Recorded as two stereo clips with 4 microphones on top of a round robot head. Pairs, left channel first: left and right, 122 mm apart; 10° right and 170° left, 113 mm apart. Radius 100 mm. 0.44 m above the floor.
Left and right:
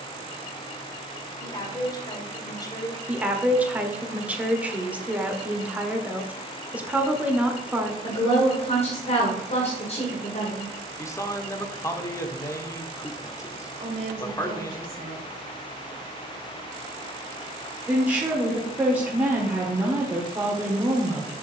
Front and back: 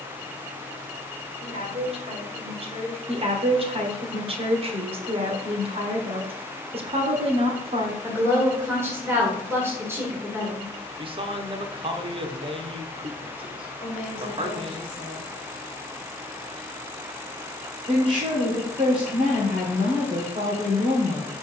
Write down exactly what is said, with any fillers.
The average height of mature, the average height of mature trees throughout the entire belt is probably not far A from glow of conscious power flushed the cheek of the veteran. We saw in them a comedy of minute proof points, Oh, man's but hardly any. Said. Then surely the first man had an idol probably longer.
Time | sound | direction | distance
1.4 | a woman speaking | 145° left | 2.5 m
3.1 | a woman speaking | 165° right | 1.4 m
8.0 | a woman speaking | 105° left | 2 m
11.0 | a man speaking | 150° left | 1.0 m
13.8 | a woman speaking | 45° right | 2 m
17.9 | a woman speaking | 165° right | 1.6 m